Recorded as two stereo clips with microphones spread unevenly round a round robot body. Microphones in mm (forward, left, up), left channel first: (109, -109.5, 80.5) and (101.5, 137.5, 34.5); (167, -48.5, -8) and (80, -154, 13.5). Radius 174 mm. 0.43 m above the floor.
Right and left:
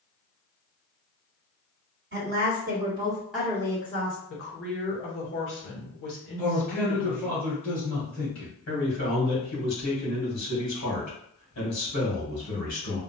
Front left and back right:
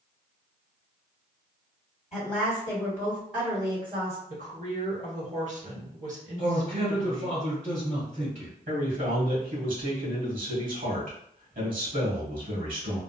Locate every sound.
2.1 s a woman speaking: 80° left, 1.7 m; by 4.2 s 140° right, 1.3 m
4.3 s a woman speaking: 125° right, 1.5 m
6.4 s a man speaking: 175° right, 2.0 m
8.7 s a man speaking: 145° right, 1.9 m